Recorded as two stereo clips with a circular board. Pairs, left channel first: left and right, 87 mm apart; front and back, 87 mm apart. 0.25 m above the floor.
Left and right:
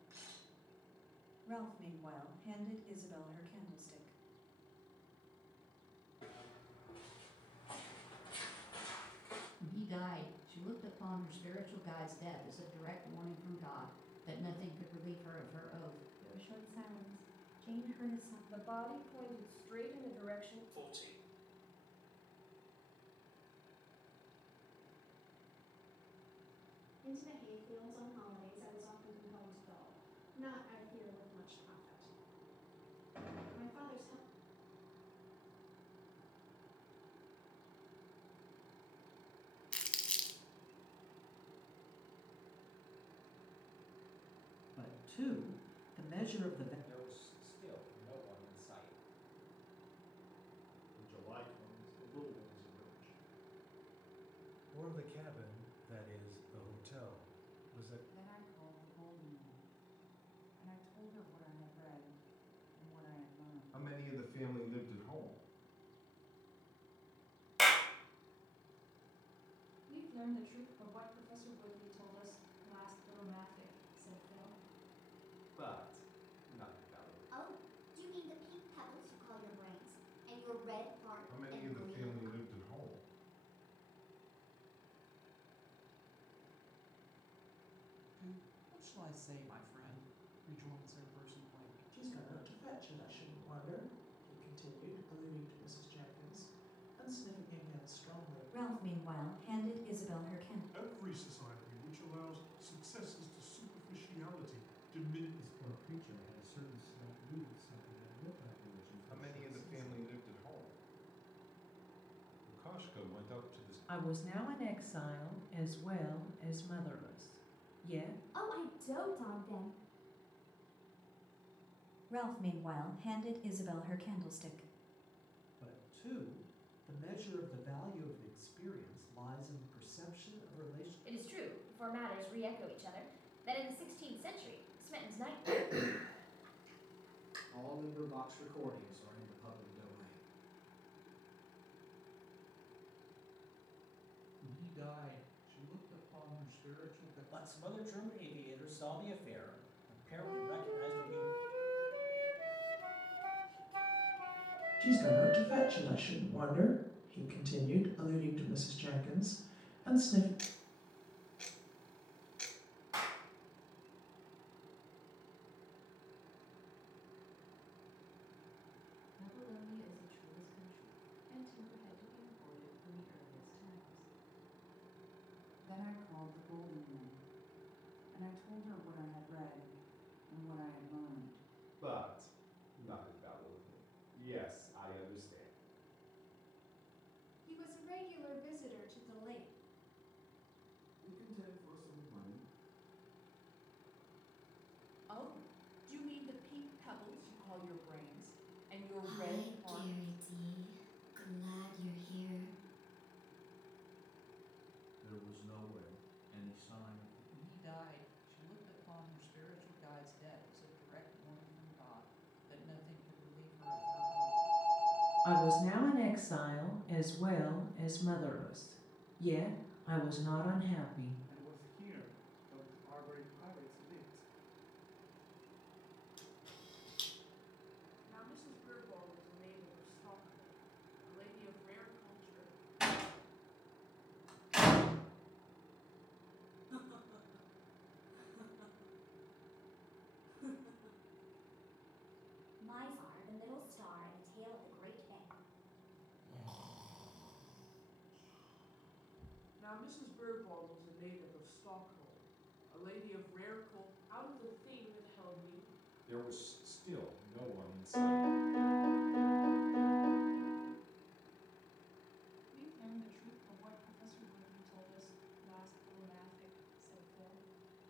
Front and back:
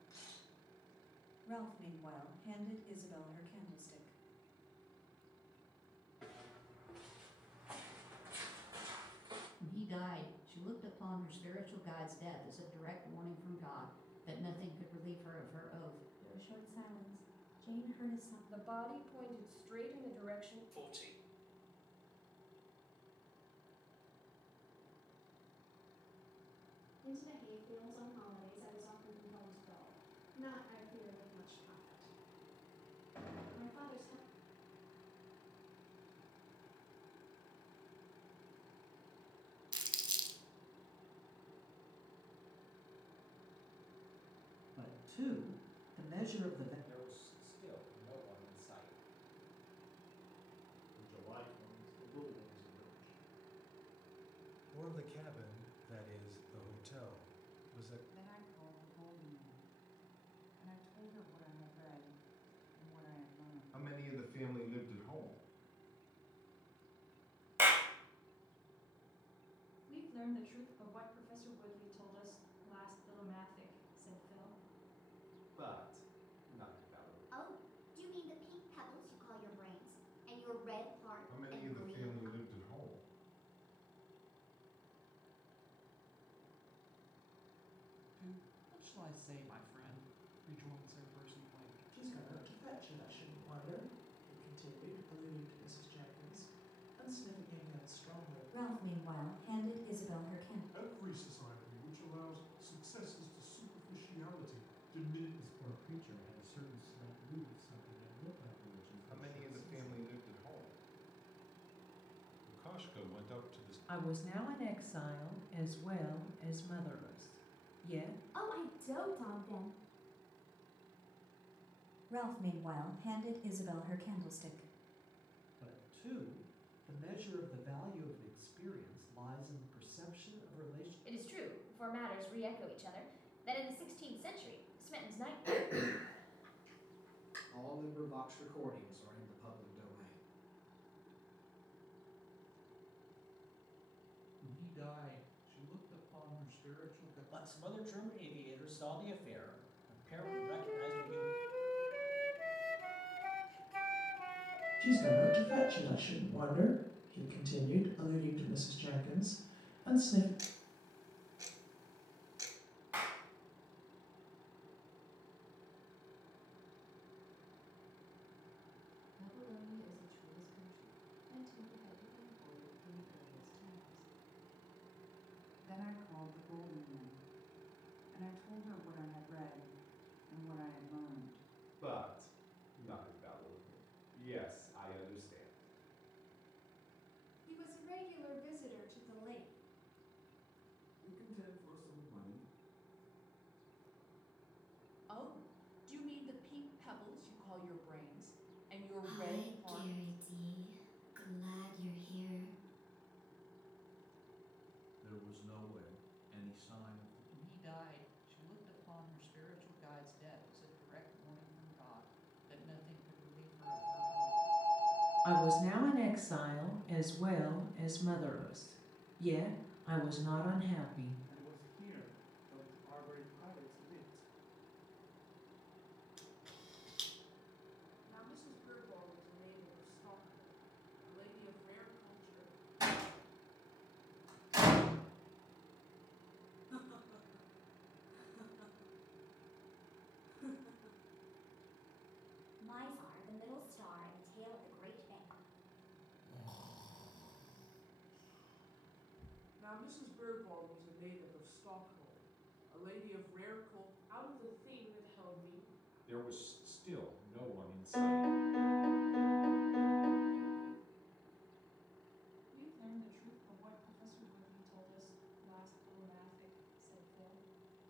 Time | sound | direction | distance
0.1 | a camera shutter | 40° right | 3 m
1.5 | a woman speaking | 35° right | 1.6 m
6.2 | footsteps | 85° left | 2 m
9.6 | a woman speaking | 60° left | 1.7 m
16.2 | a woman speaking | 20° right | 1.6 m
18.5 | a woman speaking | 115° left | 1.3 m
20.7 | a man speaking | 95° right | 4 m
27.0 | a woman speaking | 30° right | 2.5 m
33.1 | a gunshot | 40° right | 1.6 m
39.7 | crumpling | 165° left | 0.6 m
44.8 | a man speaking | 150° left | 1.7 m
46.9 | a man speaking | 30° left | 1.2 m
51.0 | a man speaking | 35° left | 2 m
54.7 | a man speaking | 85° right | 0.9 m
58.1 | a woman speaking | 75° left | 1.9 m
63.7 | a man speaking | 65° left | 2 m
67.6 | a clap | straight behind | 0.9 m
69.9 | a woman speaking | 75° right | 3 m
75.6 | a man speaking | 150° left | 2.0 m
77.3 | a woman speaking | 70° right | 2.5 m
81.3 | a man speaking | 15° left | 3 m
88.2 | a woman speaking | 120° right | 1.2 m
91.9 | a woman speaking | 55° left | 3.5 m
98.5 | a woman speaking | 15° left | 3 m
100.7 | a man speaking | straight ahead | 2 m
105.4 | a man speaking | 60° right | 4 m
109.1 | a man speaking | 145° left | 1.3 m
112.5 | a man speaking | 95° right | 1.1 m
113.9 | a woman speaking | 45° left | 1.0 m
118.3 | a woman speaking | 65° left | 2 m
122.1 | a woman speaking | 160° right | 1.2 m
125.6 | a man speaking | 125° left | 1.6 m
131.1 | a woman speaking | 60° right | 0.9 m
135.4 | throat clearing | 70° right | 3.5 m
137.5 | a man speaking | 80° right | 4 m
144.4 | a woman speaking | 55° right | 3 m
147.3 | a man speaking | 70° left | 1.6 m
150.2 | a flute | 95° right | 0.6 m
154.8 | a woman speaking | 15° left | 2.5 m
160.4 | ticking | 165° left | 0.7 m
162.9 | a clap | 115° right | 2 m
169.2 | a woman speaking | 155° left | 2.5 m
175.6 | a woman speaking | 100° right | 2.5 m
181.8 | a man speaking | 70° right | 4 m
187.5 | a woman speaking | 50° left | 2.0 m
191.0 | a man speaking | 60° right | 3 m
195.1 | a woman speaking | 110° right | 1.4 m
199.0 | a woman speaking | 105° right | 4 m
205.0 | a man speaking | 95° left | 3.5 m
207.3 | a woman speaking | 70° left | 1.5 m
213.6 | a phone ringing | 10° right | 3 m
215.2 | a woman speaking | 90° left | 2.5 m
221.3 | a man speaking | 40° right | 3.5 m
226.2 | a camera shutter | 95° left | 1.3 m
228.1 | a woman speaking | 20° left | 2 m
232.8 | a door slam | 170° right | 1.5 m
236.7 | laughter | 65° right | 3 m
242.6 | a woman speaking | 55° right | 4 m
245.3 | snoring | 10° right | 0.9 m
249.6 | a woman speaking | 130° left | 2.5 m
254.1 | a woman speaking | 125° left | 3.5 m
256.1 | a man speaking | 110° right | 2.5 m
257.9 | a piano | 90° left | 1.4 m
262.5 | a woman speaking | 170° right | 2 m